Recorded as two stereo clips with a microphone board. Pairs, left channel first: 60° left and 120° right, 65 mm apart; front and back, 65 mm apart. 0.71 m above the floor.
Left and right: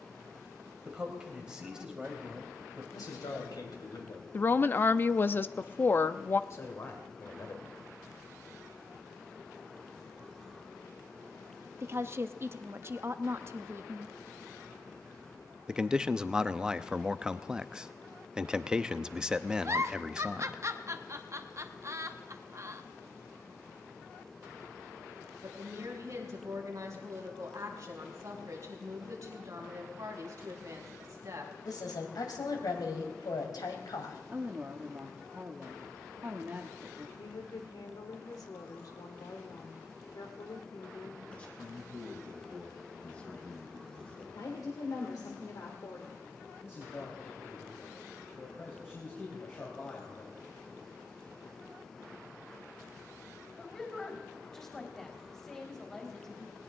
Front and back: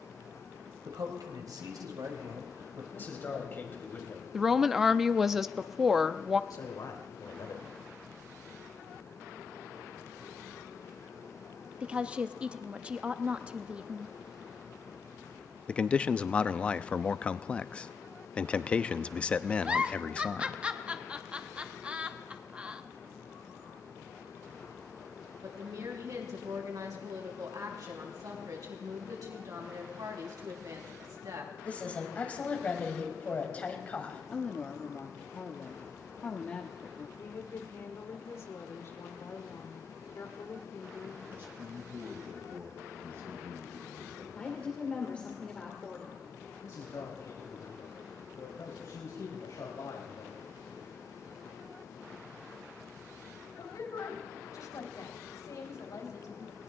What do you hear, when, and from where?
0.8 s a man speaking: 165° left, 3 m
2.9 s a man speaking: 60° left, 4.5 m
4.3 s a woman speaking: 100° left, 0.6 m
6.5 s a man speaking: 15° left, 3 m
11.8 s a woman speaking: 115° right, 0.8 m
15.7 s a man speaking: 55° right, 0.5 m
19.6 s a giggle: 115° right, 0.8 m
25.4 s a woman speaking: 160° right, 4.5 m
31.6 s a woman speaking: 70° left, 3.5 m
34.3 s a woman speaking: 60° right, 1.1 m
37.2 s a woman speaking: 45° left, 1.8 m
41.3 s a man speaking: 130° left, 4.5 m
44.4 s a woman speaking: 70° left, 2 m
46.6 s a man speaking: 10° left, 4 m
53.6 s a woman speaking: 20° right, 4 m